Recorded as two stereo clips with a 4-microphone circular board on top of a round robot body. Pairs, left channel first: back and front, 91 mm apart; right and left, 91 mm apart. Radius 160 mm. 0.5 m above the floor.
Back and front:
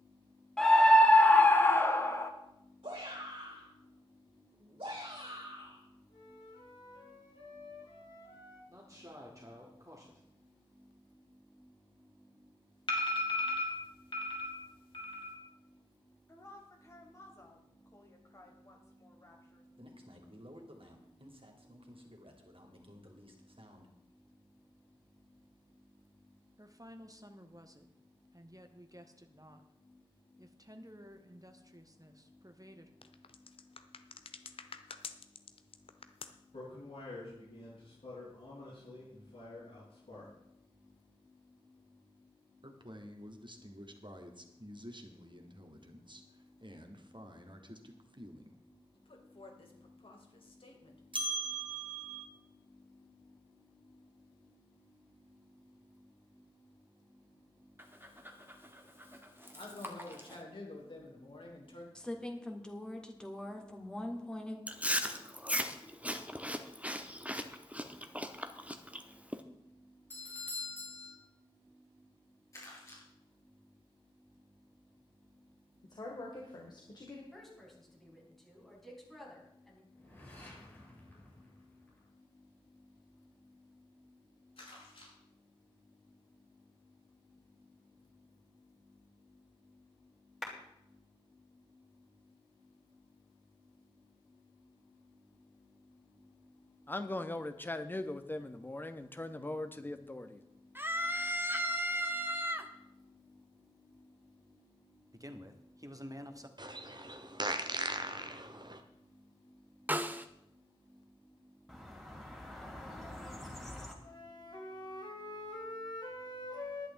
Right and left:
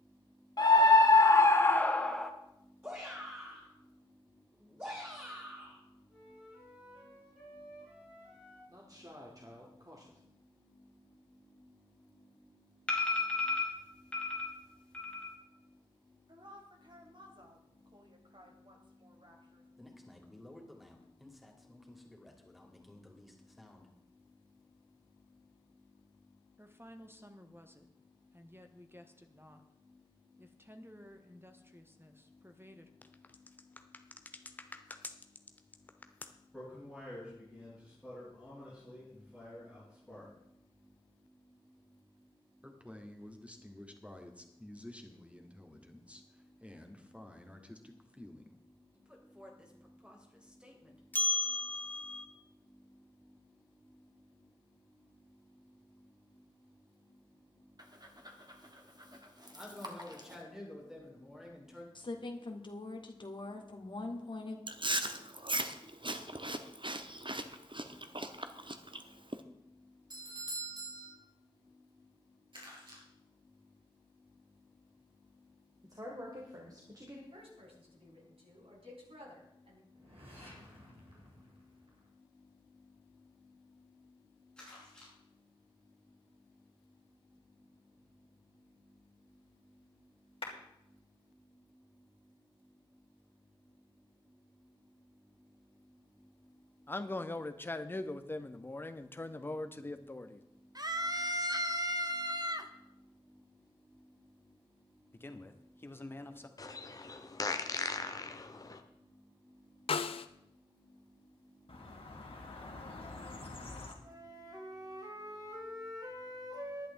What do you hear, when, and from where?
0.6 s a scream: 100° right, 1.9 m; by 2.3 s 175° right, 1.5 m
2.8 s a shout: 25° left, 3.5 m
6.1 s a flute: 175° left, 7.5 m
8.7 s a man speaking: 50° left, 2 m
12.9 s an alarm: 165° right, 3.5 m
16.3 s a woman speaking: 120° left, 3 m
19.8 s a man speaking: straight ahead, 3 m
26.6 s a woman speaking: 35° left, 1.2 m
33.0 s a crack: 160° right, 0.8 m
36.5 s a man speaking: straight behind, 8 m
42.6 s a man speaking: 15° left, 1.9 m
48.9 s a woman speaking: 170° left, 3 m
51.1 s a bell: 20° right, 2.0 m
57.8 s breathing: 60° left, 2.0 m
59.5 s a man speaking: 175° left, 3 m
62.0 s a woman speaking: 100° right, 2 m
64.7 s chewing: 75° left, 1.0 m
70.1 s a doorbell: 115° left, 3.5 m
72.5 s crumpling: 120° left, 5 m
75.8 s a woman speaking: 140° left, 2 m
77.3 s a woman speaking: 90° left, 4 m
79.9 s a whoosh: 110° left, 3.5 m
84.6 s crumpling: 170° right, 8 m
90.4 s a clap: 90° right, 3.5 m
96.9 s a man speaking: 135° right, 1.2 m
100.8 s a scream: 60° left, 1.5 m
105.1 s a man speaking: 35° right, 1.5 m
106.6 s a bird: 40° right, 1.0 m
109.9 s a snare drum: 75° right, 0.5 m
111.7 s a bird: 95° right, 2.5 m
114.0 s a flute: 140° left, 2 m